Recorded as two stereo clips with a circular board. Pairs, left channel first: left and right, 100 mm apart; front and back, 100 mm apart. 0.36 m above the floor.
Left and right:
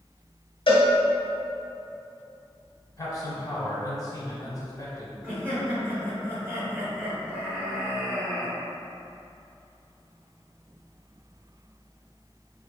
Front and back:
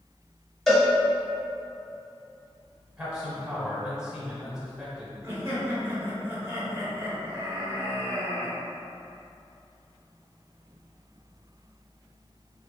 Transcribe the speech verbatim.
Perhaps some power unseen and unsuspected.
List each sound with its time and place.
0.7 s a cowbell: 85° left, 0.8 m
3.0 s a man speaking: 105° left, 1.0 m
5.2 s laughter: 140° right, 1.0 m